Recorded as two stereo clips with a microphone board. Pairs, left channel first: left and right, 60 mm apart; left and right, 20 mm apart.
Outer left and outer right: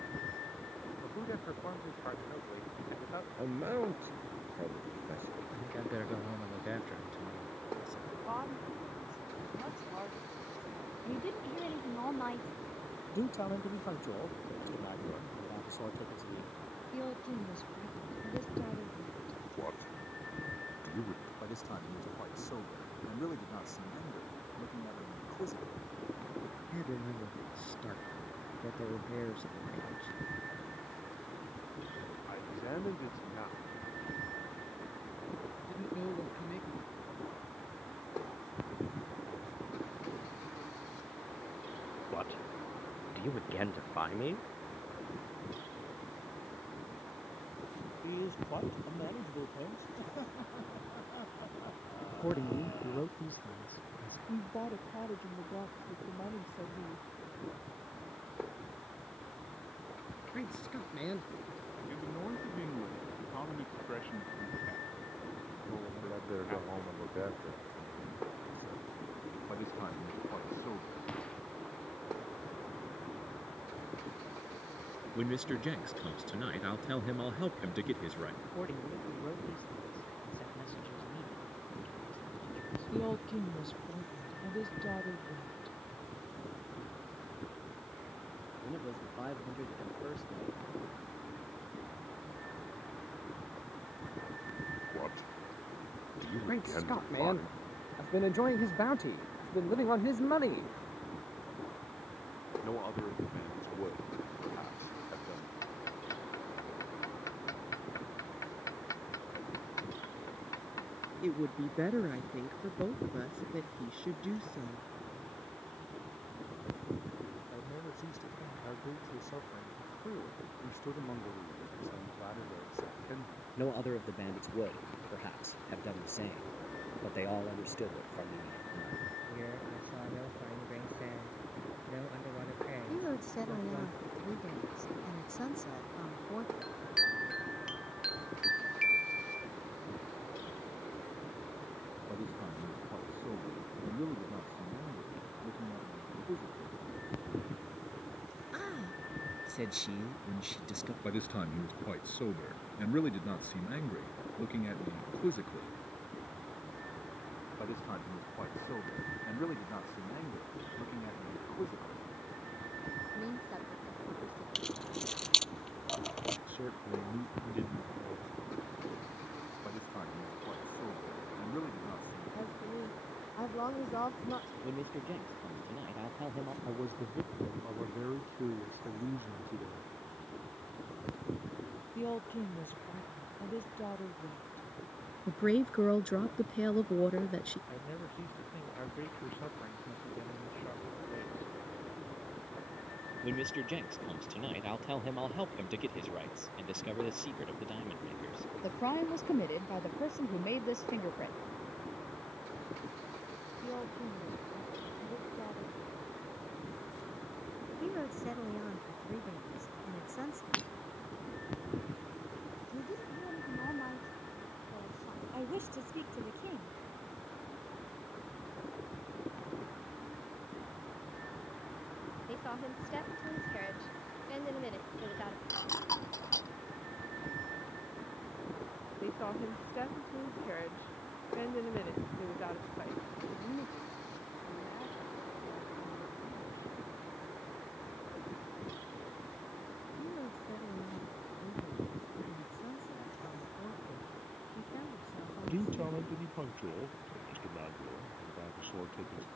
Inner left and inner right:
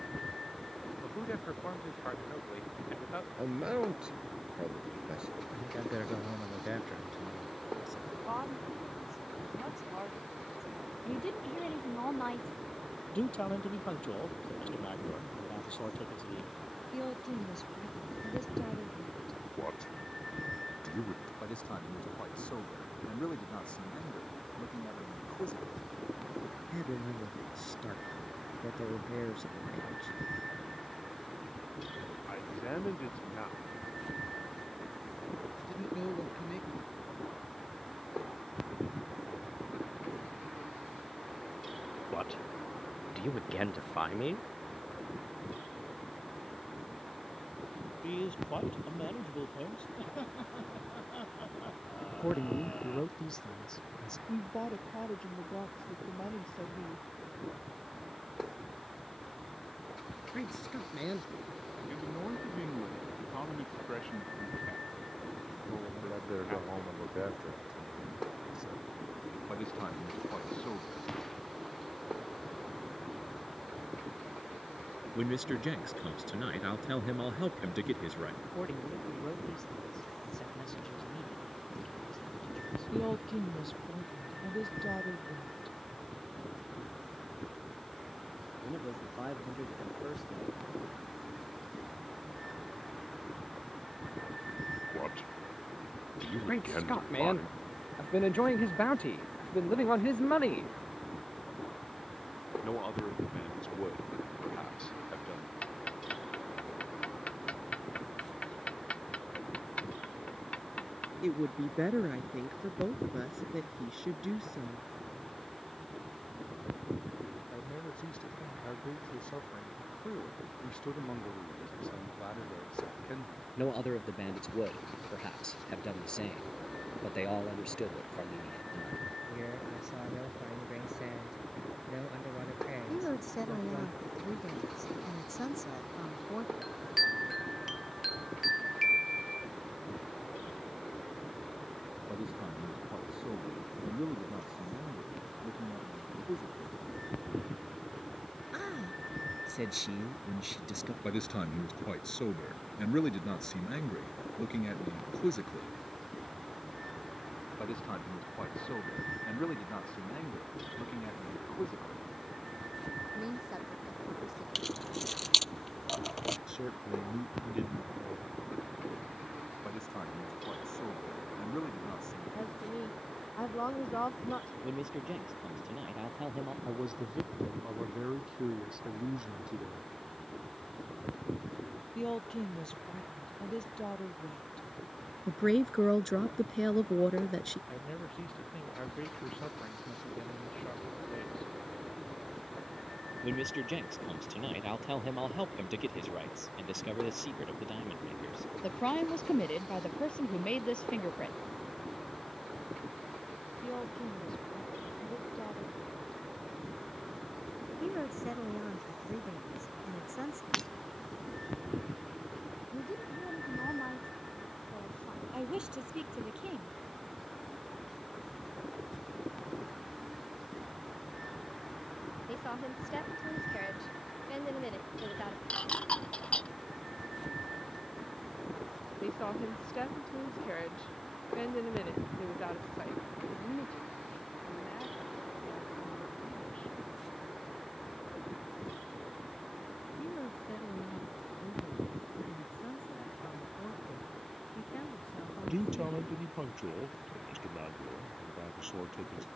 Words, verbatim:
Mafuda performed his part nobly, and without a mount, probably better. I think I'd better go home and look after him tomorrow. The body he was much larger than his head. And he didn't hear anything all night. Do tell him to be punctual, Mister Magdor. I'm about to sort tickets leave. The old dean was frightened. He was tired yet. What? Do you... By this time he was quite sober, and really did not seem angry, looking at him quizzically. I had been remembering the start. That there were bears on the range. I examined it now. Didn't know what to make of it. What? Do you again defy me? He is quite a manageable prince. Accordingly, he wrote these things. We've bought a cottage in the Bronx with the money, said he. Great Scott, man. In the north of England, the common expression of contempt. Oh, well, I'd better go home and look after him tomorrow, he said. By this time, he was quite sober. When Mister Jenks comes tonight, I'll tell him I'll help him to get his right. Accordingly, he wrote these things and sent messengers immediately to carry his letter to Joyce. The old king was frightened, and his daughter wept. When it was the five hundred and first night... What? Do you Great again Scott, defy? Man! I've been enjoying his bounty. I've been living on his money. No other of the bandits would, perhaps, have done that. It would be better, I think, for both of us that he should do so. I never cease to think how great his suffering. Clearly, we stood among the ruins of some latter-day South Kensington. No other of the bandits would, perhaps, have done the same, but they all understood what Carlini had done. Here I saw no fine gray sand, no underwater prairies. He rode steadily on for three days, and at sunset on the fourth day. By this time he was quite sober, and really did not seem angry, looking at me quizzically. Ah, said she when she discovered... By this time he was quite sober, and really did not seem angry, looking at me quizzically. By this time he was quite sober, and really did not seem angry, looking at me quizzically. Main subject of conversation. Certainly Newton did not know. By this time he was quite sober, and really did not seem... As for me, I've long resolved not... When Mister Jenks comes tonight, I'll tell him I'll... I was the victim of a very curious illusion today. The old king was frightened, and his daughter wept. The brave girl dropped the pail of water that she... I never cease to think how great your sufferings must have been in this shocking place. When Mister Jenks comes tonight, I'll tell him I'll help him to get his rights and discover the secret of the diamond makers. The crime was committed by the person who made this fingerprint. The old king was frightened, and his daughter wept. He rode steadily on for three days, and at sunset... And he didn't hear anything all night, so I wished to speak to the king. They saw him step into his carriage, and in a minute it was out of sight. They saw him step into his carriage, and in a minute it was out of sight. The eunuchs could speak, and the Magi could tell in your English. He rode steadily on for three days, and at sunset on the fourth day, he found himself on Do the tell him to be punctual, said Mister Magdor. I'm about to sort tickets.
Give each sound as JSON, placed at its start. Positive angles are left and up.
{"t": 1.0, "sound": "a man speaking", "side_deg": 70}
{"t": 3.4, "sound": "a man speaking", "side_deg": -40}
{"t": 5.5, "sound": "a man speaking", "side_deg": -15}
{"t": 8.1, "sound": "a woman speaking", "side_deg": -15}
{"t": 11.1, "sound": "a woman speaking", "side_deg": 25}
{"t": 13.1, "sound": "a man speaking", "side_deg": 60}
{"t": 16.9, "sound": "a woman speaking", "side_deg": 20}
{"t": 19.6, "sound": "a man speaking", "side_deg": 40}
{"t": 21.4, "sound": "a man speaking", "side_deg": 65}
{"t": 26.7, "sound": "a man speaking", "side_deg": 20}
{"t": 32.3, "sound": "a man speaking", "side_deg": 70}
{"t": 35.6, "sound": "a man speaking", "side_deg": 30}
{"t": 42.1, "sound": "a man speaking", "side_deg": 35}
{"t": 48.0, "sound": "a man speaking", "side_deg": 55}
{"t": 50.0, "sound": "laughter", "side_deg": 65}
{"t": 52.1, "sound": "a man speaking", "side_deg": 30}
{"t": 54.3, "sound": "a woman speaking", "side_deg": 45}
{"t": 60.3, "sound": "a man speaking", "side_deg": 15}
{"t": 61.9, "sound": "a man speaking", "side_deg": 25}
{"t": 65.8, "sound": "a man speaking", "side_deg": -35}
{"t": 69.5, "sound": "a man speaking", "side_deg": 55}
{"t": 71.1, "sound": "a gunshot", "side_deg": 20}
{"t": 75.2, "sound": "a man speaking", "side_deg": -10}
{"t": 78.4, "sound": "a man speaking", "side_deg": 25}
{"t": 82.9, "sound": "a woman speaking", "side_deg": 10}
{"t": 88.6, "sound": "a man speaking", "side_deg": 0}
{"t": 94.9, "sound": "a man speaking", "side_deg": 75}
{"t": 96.5, "sound": "a man speaking", "side_deg": 80}
{"t": 102.6, "sound": "a man speaking", "side_deg": 45}
{"t": 105.6, "sound": "ticking", "side_deg": 70}
{"t": 111.2, "sound": "a woman speaking", "side_deg": -20}
{"t": 117.5, "sound": "a man speaking", "side_deg": 60}
{"t": 119.9, "sound": "a man speaking", "side_deg": 50}
{"t": 123.6, "sound": "a man speaking", "side_deg": 45}
{"t": 129.3, "sound": "a man speaking", "side_deg": -25}
{"t": 132.9, "sound": "a woman speaking", "side_deg": 15}
{"t": 136.6, "sound": "a chime", "side_deg": -10}
{"t": 142.1, "sound": "a man speaking", "side_deg": -35}
{"t": 148.5, "sound": "a man speaking", "side_deg": -10}
{"t": 151.0, "sound": "a man speaking", "side_deg": 30}
{"t": 157.6, "sound": "a man speaking", "side_deg": 50}
{"t": 163.1, "sound": "a woman speaking", "side_deg": -25}
{"t": 164.6, "sound": "keys jangling", "side_deg": 10}
{"t": 166.5, "sound": "a man speaking", "side_deg": -30}
{"t": 169.6, "sound": "a man speaking", "side_deg": 30}
{"t": 172.3, "sound": "a woman speaking", "side_deg": 70}
{"t": 174.6, "sound": "a man speaking", "side_deg": -35}
{"t": 176.7, "sound": "a man speaking", "side_deg": -40}
{"t": 181.9, "sound": "a woman speaking", "side_deg": 40}
{"t": 185.3, "sound": "a woman speaking", "side_deg": 20}
{"t": 187.7, "sound": "a man speaking", "side_deg": 35}
{"t": 193.2, "sound": "a man speaking", "side_deg": -15}
{"t": 198.6, "sound": "a woman speaking", "side_deg": 55}
{"t": 203.6, "sound": "a woman speaking", "side_deg": 35}
{"t": 207.8, "sound": "a woman speaking", "side_deg": -5}
{"t": 210.5, "sound": "breaking glass", "side_deg": 20}
{"t": 212.7, "sound": "a woman speaking", "side_deg": 70}
{"t": 215.3, "sound": "a woman speaking", "side_deg": -45}
{"t": 222.3, "sound": "a woman speaking", "side_deg": 15}
{"t": 225.5, "sound": "dishes clattering", "side_deg": 65}
{"t": 229.0, "sound": "a woman speaking", "side_deg": 35}
{"t": 233.3, "sound": "a woman speaking", "side_deg": 65}
{"t": 240.0, "sound": "a woman speaking", "side_deg": 75}
{"t": 245.5, "sound": "a man speaking", "side_deg": -30}